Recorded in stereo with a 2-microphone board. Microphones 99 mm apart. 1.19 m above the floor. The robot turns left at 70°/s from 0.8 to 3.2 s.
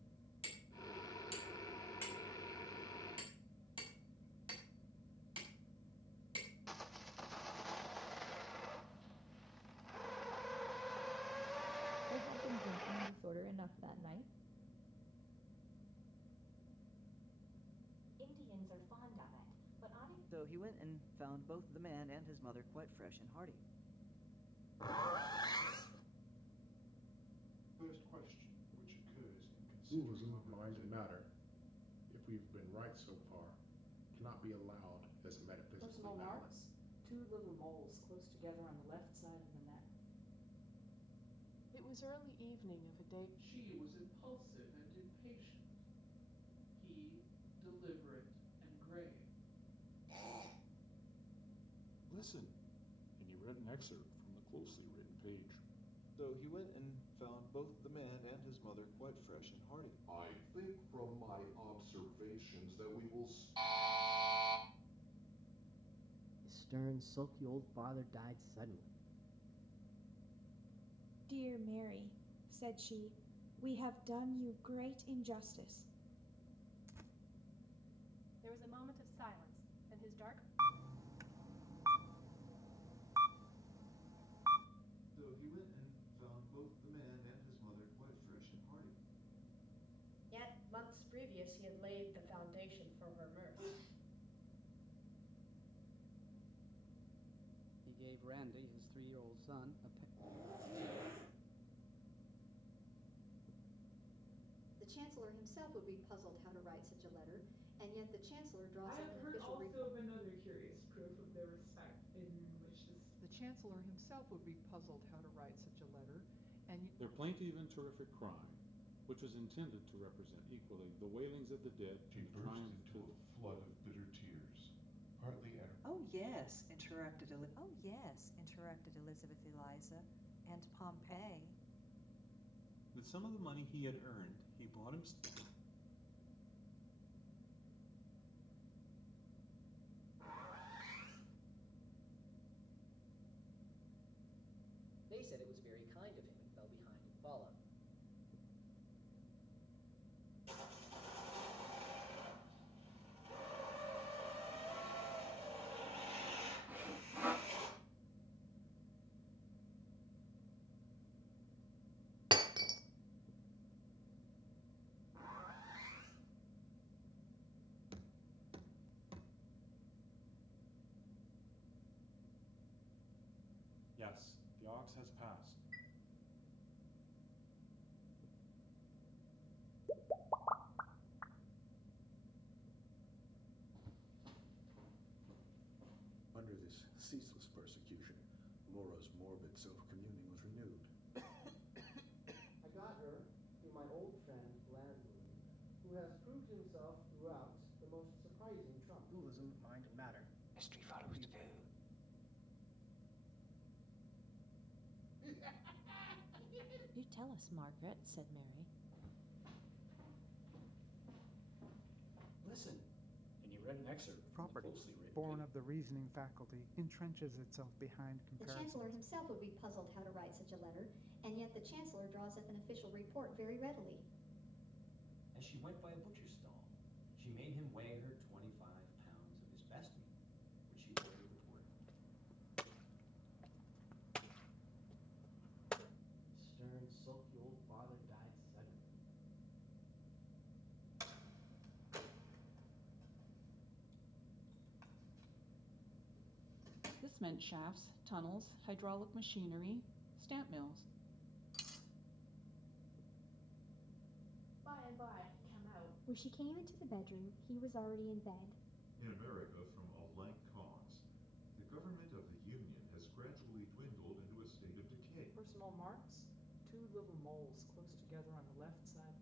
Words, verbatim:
I had been drinking disorder enough that night. Indians are fond of it, but I... So he went and found both the man and his mother quite fresh and hearty. First question, which occurs in considering the mind and matter, if we've been right so far, cannot be allowed as metaphysically Personal valid. Marks, two little moles close together on the left side of the neck. It was early evening of a day. She was impulsive and impatient. He, deliberate and grave. Listen, and he read an excerpt from the closely written page. So he went and found both the man and his mother quite fresh and hearty. I think from my observations that we will... His stern, sulky old father died suddenly. Dear Mary, said she, we have done you great injustice. There was a moment of silence, then his dark... So he went and found both the man and his mother quite fresh and hearty. Yet, months previous, he had laid the foundation for her mirth. He gave Randy, his three-year-old son, a pe- The Chancellor himself would be puzzled how to write such a letter, and yet the Chancellor draws up an official... I have heard also of another curious proof of the respect in which this... The Chancellor himself would be puzzled how to write such a letter, and... Their plaintive and terrific cry, which was intended to represent equally the wailings of the dead... She burst into a flood of bitter tears, partly at her... Oh yes, interrupted Eli- Oh yes, interrupted Elizabeth Eliza, and Pompey. With some of the money he had earned, he bought him... They said it was very kind of him and fell behind and followed. Yes, the ox has passed. Under this ceaseless persecution, Laura's morbid self-communing was renewed. I got her through my old friend, Gladwin, who has proved himself throughout the most surprising trump. Dualism, mind and matter. Mystery follows the view. You tell us, Margaret, said Mary. Listen, and you read an excerpt. Property, born of the reasoning faculty, entrenches itself behind comparison. The Chancellor himself would be puzzled how to write such a letter, and yet the Chancellor draws up an official report very readily. As she went by a butcher's stall, she made him weigh her twenty-five pounds of his best meat, which she ordered reported. Stern, sulky old father died suddenly. This meant shafts, tunnels, hydraulic machinery, stamp mills. By and by, he came out. When she came into the bedroom, he was already in bed. In America, from a like cause, the government of the Union has gradually dwindled into a state of decay. Personal marks, two little moles close together on the left side.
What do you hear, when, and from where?
0.4 s hammering: 70° left (ahead or behind), 6.5 m; by 6.5 s 60° right (ahead or behind), 6.5 m
6.7 s sawing: centre (ahead or behind), 0.6 m
12.1 s a woman speaking: 70° right (ahead or behind), 0.7 m
18.2 s a woman speaking: 40° right (ahead or behind), 5.5 m
20.3 s a man speaking: 20° right (ahead or behind), 0.7 m
24.8 s a zipper: 40° left (ahead or behind), 1.5 m
27.8 s a man speaking: 65° right (ahead or behind), 9.5 m
29.9 s a man speaking: 75° right (ahead or behind), 2 m
35.8 s a woman speaking: 75° right (ahead or behind), 4 m
41.7 s a woman speaking: 45° left (ahead or behind), 1.8 m
43.4 s a woman speaking: 60° right (ahead or behind), 7.5 m
50.1 s a squeak: 50° right (ahead or behind), 3.5 m
52.1 s a man speaking: 50° left (ahead or behind), 1.6 m
56.2 s a man speaking: 75° left (ahead or behind), 1.9 m
60.1 s a man speaking: 65° right (ahead or behind), 4 m
63.6 s a buzzer: 55° right (ahead or behind), 3 m
66.5 s a man speaking: 40° right (ahead or behind), 0.5 m
71.3 s a woman speaking: 65° right (ahead or behind), 1.4 m
76.9 s tearing paper: 25° right (ahead or behind), 0.7 m
78.4 s a woman speaking: 35° right (ahead or behind), 3 m
80.6 s a camera shutter: 35° right (ahead or behind), 0.6 m
85.2 s a man speaking: 45° right (ahead or behind), 9 m
90.3 s a woman speaking: 65° right (ahead or behind), 5.5 m
93.6 s a sneeze: 50° right (ahead or behind), 7.5 m
97.9 s a man speaking: 55° right (ahead or behind), 0.6 m
100.2 s a zipper: 35° right (ahead or behind), 6 m
104.8 s a woman speaking: 40° right (ahead or behind), 4 m
108.8 s a woman speaking: 40° right (ahead or behind), 6.5 m
113.2 s a woman speaking: 25° right (ahead or behind), 1.7 m
117.0 s a man speaking: 80° right, 1.1 m
122.1 s a man speaking: 80° right, 6.5 m
125.8 s a woman speaking: 25° right (ahead or behind), 3 m
127.6 s a woman speaking: 30° left (ahead or behind), 1.1 m
132.9 s a man speaking: 50° left (ahead or behind), 1.5 m
135.2 s a finger snap: 75° right (ahead or behind), 9 m
140.2 s a zipper: 40° right (ahead or behind), 4.5 m
145.1 s a man speaking: 50° right (ahead or behind), 4 m
150.5 s sawing: 85° right, 9 m
156.7 s sawing: 20° right (ahead or behind), 1.0 m
162.3 s breaking glass: 45° right (ahead or behind), 1.1 m
165.1 s a zipper: 40° right (ahead or behind), 2.5 m
167.9 s knocking: 65° right (ahead or behind), 1.0 m
174.0 s a man speaking: 80° right, 3 m
175.7 s a chime: 35° right (ahead or behind), 2.5 m
179.9 s a pop: 25° left (ahead or behind), 0.9 m
183.8 s footsteps: 40° right (ahead or behind), 2 m; by 186.2 s 70° right (ahead or behind), 4.5 m
186.3 s a man speaking: 50° right (ahead or behind), 2.5 m
191.2 s a cough: 35° right (ahead or behind), 2.5 m
192.6 s a man speaking: 40° right (ahead or behind), 5 m
199.1 s a man speaking: 35° right (ahead or behind), 3 m
200.6 s whispering: 10° right (ahead or behind), 1.3 m
205.2 s laughter: 55° right (ahead or behind), 6 m
206.9 s a woman speaking: 50° right (ahead or behind), 0.5 m
208.9 s footsteps: 40° right (ahead or behind), 5 m; by 212.3 s 50° right (ahead or behind), 3.5 m
212.4 s a man speaking: 55° right (ahead or behind), 5 m
214.3 s a man speaking: 30° right (ahead or behind), 0.6 m
218.4 s a woman speaking: 65° right (ahead or behind), 4 m
225.3 s a man speaking: 80° right, 7.5 m
231.0 s hammering: 10° left (ahead or behind), 0.9 m
236.3 s a man speaking: 80° right, 4.5 m
241.0 s a door slam: 35° right (ahead or behind), 3 m
247.0 s a woman speaking: 55° right (ahead or behind), 1.0 m
251.5 s a dropped coin: centre (ahead or behind), 2.5 m
254.7 s a woman speaking: 55° right (ahead or behind), 5.5 m
256.1 s a woman speaking: 40° left (ahead or behind), 1.0 m
259.0 s a man speaking: 45° right (ahead or behind), 9 m
265.4 s a woman speaking: 25° right (ahead or behind), 4 m